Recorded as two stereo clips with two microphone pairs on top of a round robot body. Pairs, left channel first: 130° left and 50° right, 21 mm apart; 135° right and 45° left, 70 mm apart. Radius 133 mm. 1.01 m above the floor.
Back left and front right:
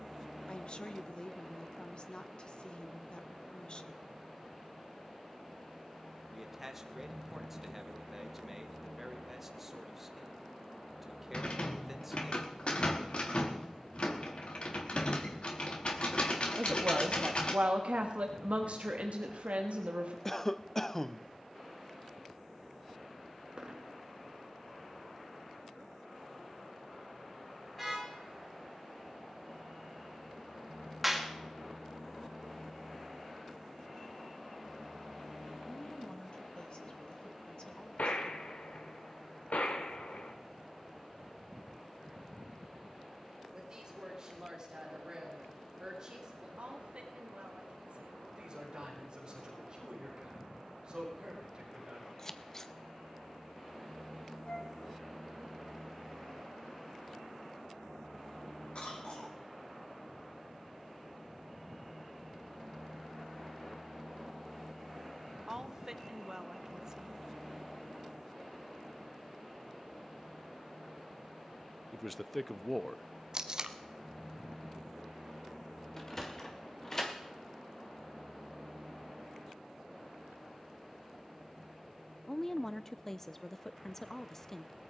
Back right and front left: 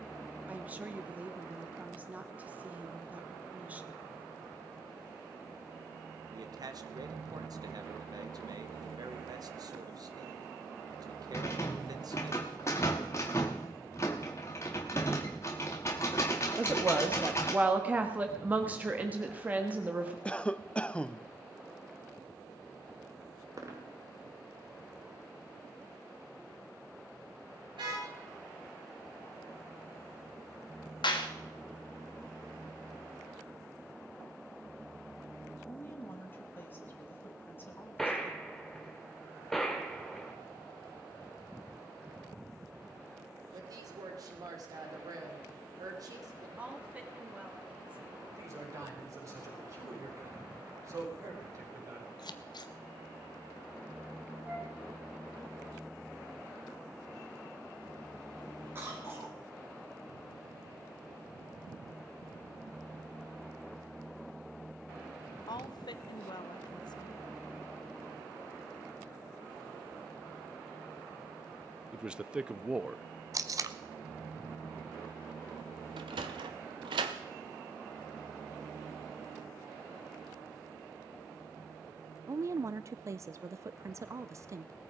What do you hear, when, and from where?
0.5 s a woman speaking: 110° left, 1.4 m
6.3 s a man speaking: 30° left, 1.4 m
11.3 s a rattle: 175° left, 0.5 m
16.6 s a woman speaking: 25° right, 1.5 m
20.2 s a cough: 160° left, 0.6 m
23.6 s a dropped coin: 5° right, 1.5 m
27.7 s a car horn: 45° left, 9.5 m
31.0 s a clap: 135° right, 2 m
35.6 s a woman speaking: 165° left, 2 m
38.0 s a gunshot: 140° left, 1.0 m
43.5 s a woman speaking: 10° left, 3.5 m
46.6 s a woman speaking: 25° right, 3 m
48.2 s a man speaking: straight ahead, 5 m
52.2 s scissors: 160° right, 0.7 m
54.5 s a flute: 110° left, 2.5 m
58.8 s a cough: 105° left, 5.5 m
65.5 s a woman speaking: 115° right, 0.7 m
71.9 s a man speaking: 90° left, 0.6 m
73.3 s tape being pulled: 10° left, 1.0 m
76.0 s a sliding door: 50° left, 0.6 m
82.3 s a woman speaking: 75° left, 0.5 m